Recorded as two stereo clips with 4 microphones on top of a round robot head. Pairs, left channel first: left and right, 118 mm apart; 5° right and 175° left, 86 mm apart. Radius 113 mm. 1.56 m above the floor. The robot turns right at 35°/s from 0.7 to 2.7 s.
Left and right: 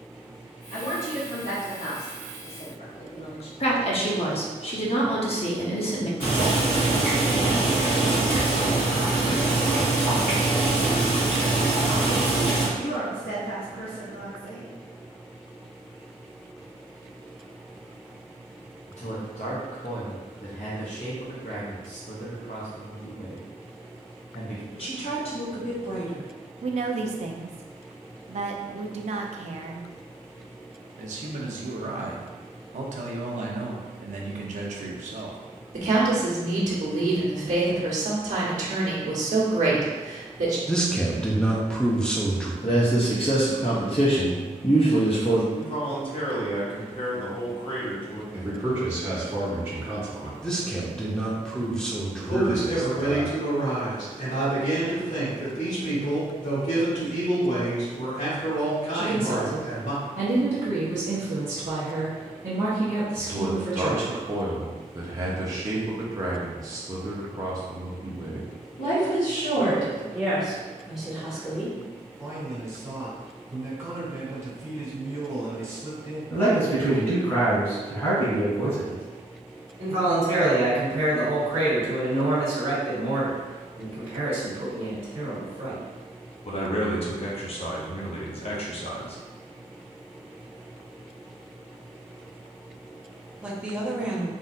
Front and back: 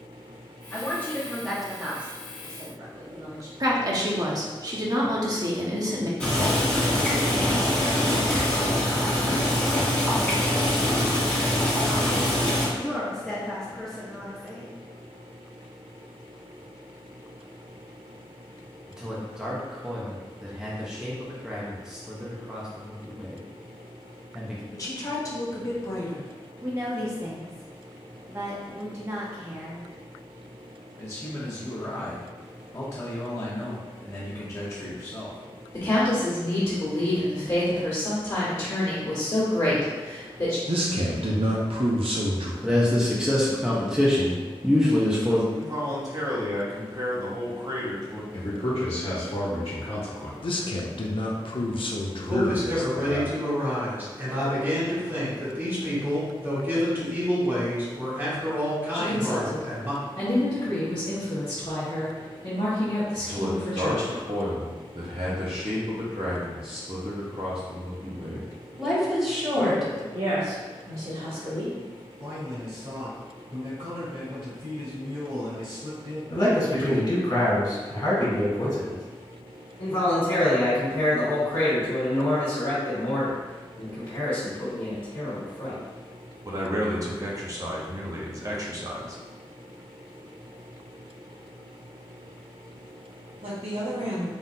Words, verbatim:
I want you to come back to the house, I said abruptly. Cracked as she was, she did not want to see an innocent McDonald. Until a dark coil that had the shape of a dragon slithered across the little way. And began. She tried to look a bit brighter. We know these things, but we do not care. As human as you or I, I'll tell you all I know, and then you can judge for yourself. The Countess's need to believe in the faith of her sometime attorney was so great that she... This count did not prove so true. But as this excessive competition usually is for the... Voluntarily, I compared the whole crater to a... Every purchase has far-reaching consequences. This count did not prove so true. Hope is ever ready to arise, and I began to think that these people, though given to evil ways, were after all kind-hearted and not... And in a degree was influenced by her in marking out the scheme for church. A dark coil that had the shape of a dragon slithered across the Milky Way. Life is short. Yes, Monsieur Huskily. Finally, it stopped. When that colored man went to feed his mule and he slipped in. The likeness between the two craters hardly be a coincidence. Involuntarily, I compared the whole crater to an enormous erected mortar. In comparison, put me in a terrible fright. But I rarely took exercise, merely as exercise. Like the other animals.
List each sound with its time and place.
0.7 s a woman speaking: 55° left, 1.1 m; by 3.5 s 125° left, 1.1 m
3.6 s a woman speaking: 125° left, 0.9 m
6.2 s boiling: 65° left, 1.3 m
12.8 s a woman speaking: 80° left, 0.7 m
18.9 s a man speaking: 95° left, 0.6 m
24.7 s a woman speaking: 40° left, 0.7 m
26.6 s a woman speaking: 120° right, 0.5 m
31.0 s a man speaking: 70° right, 0.7 m
35.7 s a woman speaking: 65° right, 1.3 m
40.7 s a man speaking: 175° left, 0.5 m
42.6 s a man speaking: 100° left, 0.5 m
45.5 s a man speaking: 130° left, 0.9 m
48.3 s a man speaking: 25° right, 1.1 m
50.4 s a man speaking: 5° left, 0.7 m
52.3 s a man speaking: 105° left, 1.9 m
58.9 s a woman speaking: 60° right, 0.9 m
63.2 s a man speaking: 145° right, 0.6 m
68.8 s a woman speaking: 85° left, 1.7 m
70.1 s a woman speaking: 175° right, 1.7 m
72.2 s a man speaking: 155° right, 1.8 m
76.3 s a man speaking: 30° left, 1.7 m
79.8 s a man speaking: 45° right, 1.2 m
86.5 s a man speaking: 125° left, 0.7 m
93.4 s a woman speaking: 170° right, 0.7 m